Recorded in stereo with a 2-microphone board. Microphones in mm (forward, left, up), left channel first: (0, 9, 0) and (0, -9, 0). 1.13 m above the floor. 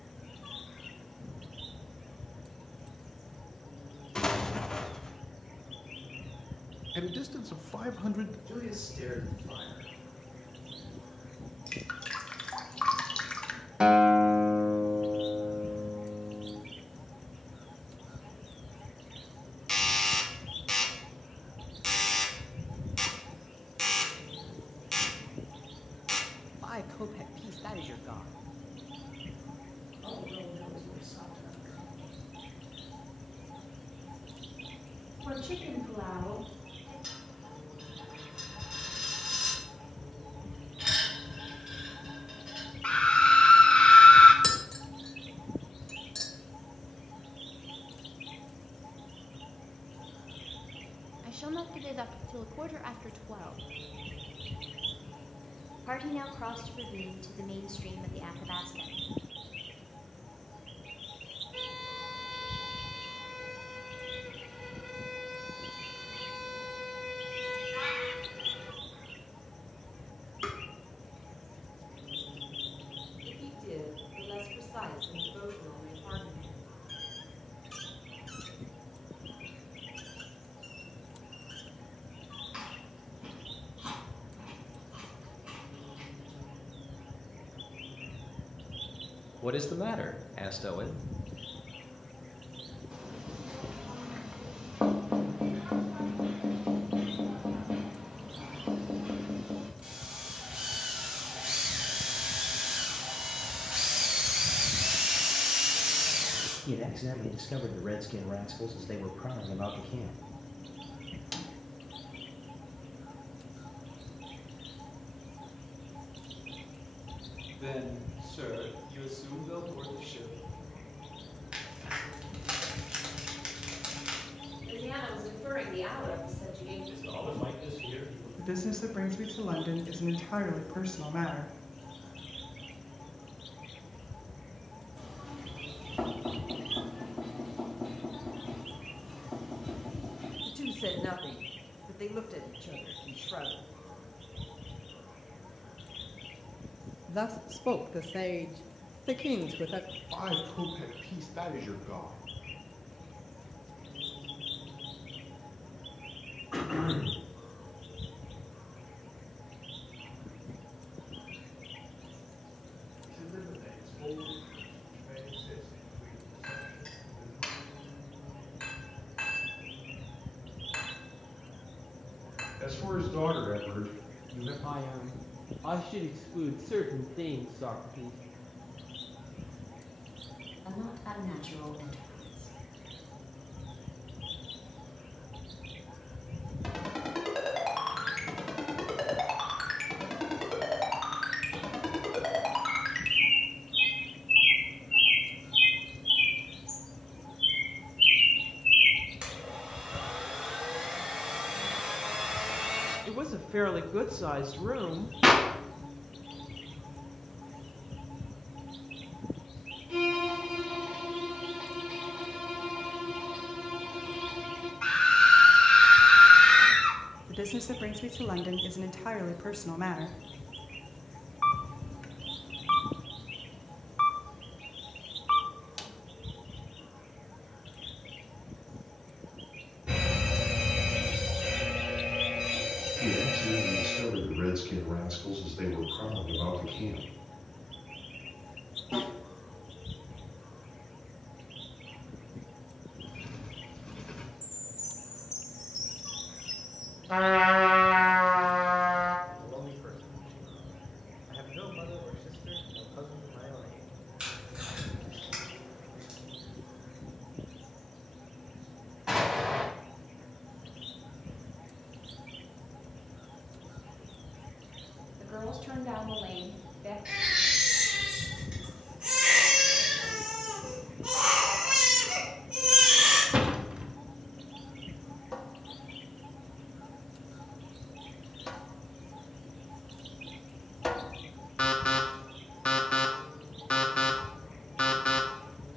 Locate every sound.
1.2 s an explosion: 5° right (ahead or behind), 3.5 m
4.2 s an explosion: 40° left (ahead or behind), 0.8 m
7.0 s a man speaking: 5° right (ahead or behind), 0.7 m
8.5 s a man speaking: 85° right, 2.5 m
11.7 s dripping: 65° left (ahead or behind), 0.8 m
13.8 s a guitar: 55° right (ahead or behind), 0.8 m
19.7 s a doorbell: 20° left (ahead or behind), 1.0 m
26.4 s a man speaking: 5° right (ahead or behind), 0.5 m
30.0 s a woman speaking: 45° right (ahead or behind), 3.5 m
35.2 s a woman speaking: 75° right (ahead or behind), 3 m
37.0 s a dropped coin: 40° right (ahead or behind), 4 m
42.8 s a scream: 75° left (ahead or behind), 1.1 m
44.4 s tapping: 30° left (ahead or behind), 1.0 m
51.2 s a woman speaking: 65° right (ahead or behind), 0.6 m
55.9 s a woman speaking: 55° left (ahead or behind), 0.9 m
61.5 s a violin: 5° right (ahead or behind), 0.6 m
67.7 s a cat meowing: 25° right (ahead or behind), 1.9 m
70.4 s tapping: 25° left (ahead or behind), 0.9 m
73.2 s a woman speaking: 25° left (ahead or behind), 1.5 m
76.9 s a squeak: 10° left (ahead or behind), 0.7 m
82.5 s chewing: 75° right (ahead or behind), 5 m
89.4 s a man speaking: 70° left (ahead or behind), 0.7 m
92.9 s knocking: 70° right (ahead or behind), 1.2 m
99.8 s a drill: 75° right (ahead or behind), 3 m
106.7 s a man speaking: 35° left (ahead or behind), 0.8 m
111.3 s a snare drum: centre (ahead or behind), 0.9 m
117.6 s a man speaking: centre (ahead or behind), 2.5 m
121.5 s a crack: 80° right, 1.7 m
124.7 s a woman speaking: 5° right (ahead or behind), 3.5 m
126.9 s a man speaking: 65° right (ahead or behind), 5 m
128.4 s a woman speaking: 45° left (ahead or behind), 1.4 m
135.0 s knocking: 15° right (ahead or behind), 4 m
140.4 s a woman speaking: 35° left (ahead or behind), 1.1 m
147.1 s a woman speaking: centre (ahead or behind), 0.6 m
149.9 s a man speaking: 15° right (ahead or behind), 1.4 m
156.5 s throat clearing: 15° right (ahead or behind), 4 m
163.0 s a man speaking: 30° right (ahead or behind), 3.5 m
166.4 s a clink: 80° left, 2.5 m
172.6 s a man speaking: 65° right (ahead or behind), 3.5 m
174.6 s a man speaking: centre (ahead or behind), 0.7 m
180.7 s a woman speaking: 75° left (ahead or behind), 2 m
186.6 s a ringtone: 10° right (ahead or behind), 2.0 m
192.7 s a bird: 30° left (ahead or behind), 2.5 m
199.2 s a blender: 85° right, 2.5 m
203.1 s a woman speaking: 65° right (ahead or behind), 0.8 m
205.2 s a clap: 20° right (ahead or behind), 1.0 m
209.9 s a violin: 85° right, 2.5 m
214.8 s a scream: 55° left (ahead or behind), 1.4 m
217.3 s a woman speaking: 15° left (ahead or behind), 0.7 m
221.4 s a camera shutter: 50° left (ahead or behind), 0.7 m
225.8 s a snare drum: centre (ahead or behind), 0.7 m
229.9 s an alarm: 60° right (ahead or behind), 4 m
233.0 s a man speaking: 50° right (ahead or behind), 4.5 m
238.9 s a snare drum: 50° right (ahead or behind), 4 m
243.1 s writing: 55° left (ahead or behind), 1.3 m
244.4 s a chime: 50° right (ahead or behind), 5 m
247.1 s a trumpet: 25° right (ahead or behind), 1.1 m
249.3 s a man speaking: 15° left (ahead or behind), 1.5 m
254.2 s tape being pulled: 80° right, 3 m
259.1 s an explosion: 25° right (ahead or behind), 3 m
265.2 s a woman speaking: 80° right, 1.8 m
267.1 s a baby crying: 70° right (ahead or behind), 3.5 m
273.3 s a door slam: 75° right (ahead or behind), 1.0 m
275.3 s a cupboard door: 20° left (ahead or behind), 0.6 m
281.6 s an alarm: 85° left, 1.3 m